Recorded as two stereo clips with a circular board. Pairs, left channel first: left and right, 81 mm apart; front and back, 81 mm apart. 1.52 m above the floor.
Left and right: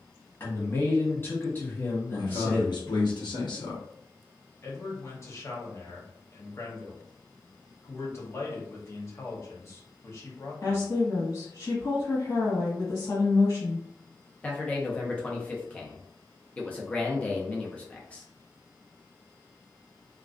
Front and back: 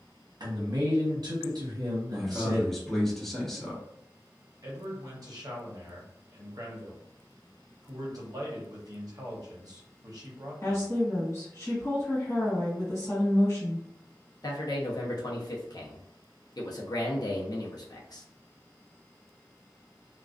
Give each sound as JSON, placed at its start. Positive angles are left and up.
{"t": 0.4, "sound": "a man speaking", "azimuth_deg": 150, "distance_m": 0.9}
{"t": 2.1, "sound": "a man speaking", "azimuth_deg": 85, "distance_m": 1.0}
{"t": 4.6, "sound": "a man speaking", "azimuth_deg": 145, "distance_m": 0.8}
{"t": 10.6, "sound": "a woman speaking", "azimuth_deg": 50, "distance_m": 1.6}
{"t": 14.4, "sound": "a man speaking", "azimuth_deg": 20, "distance_m": 0.7}